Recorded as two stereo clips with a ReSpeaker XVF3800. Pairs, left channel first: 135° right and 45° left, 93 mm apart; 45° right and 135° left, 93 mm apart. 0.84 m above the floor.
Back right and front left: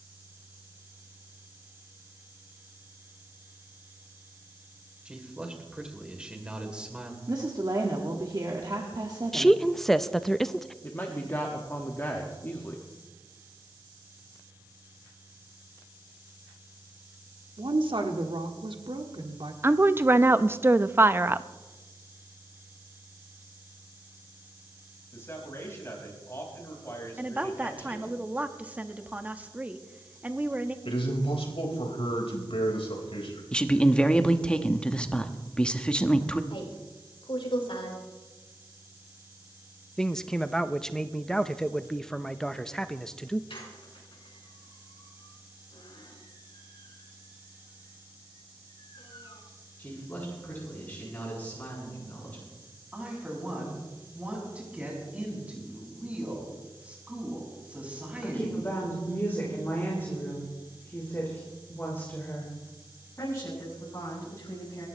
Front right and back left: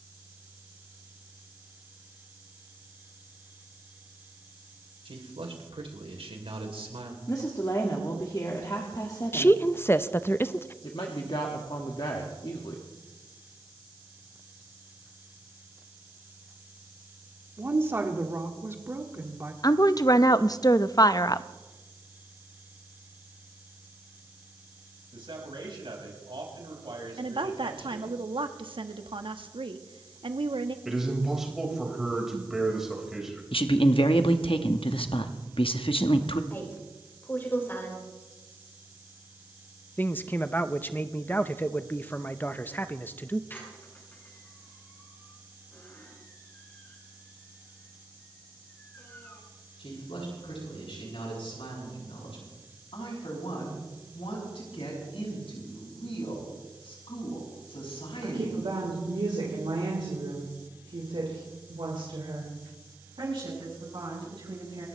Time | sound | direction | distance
5.0 | a man speaking | 125° left | 3 m
7.3 | a woman speaking | 5° left | 1.6 m
9.3 | a woman speaking | 50° right | 0.5 m
10.8 | a man speaking | 70° right | 1.5 m
17.6 | a woman speaking | 70° left | 1.7 m
19.6 | a woman speaking | 10° right | 0.6 m
25.1 | a man speaking | 165° left | 4.5 m
27.2 | a woman speaking | 120° left | 1.1 m
30.9 | a man speaking | 140° right | 4 m
33.5 | a man speaking | 55° right | 0.9 m
36.5 | a woman speaking | 110° right | 4 m
40.0 | a man speaking | 60° right | 0.7 m
43.5 | a squeak | 110° right | 4.5 m
49.8 | a man speaking | 60° right | 8 m
52.9 | a woman speaking | 30° right | 5.5 m
58.2 | a woman speaking | 160° left | 3.5 m
63.2 | a woman speaking | 170° left | 8 m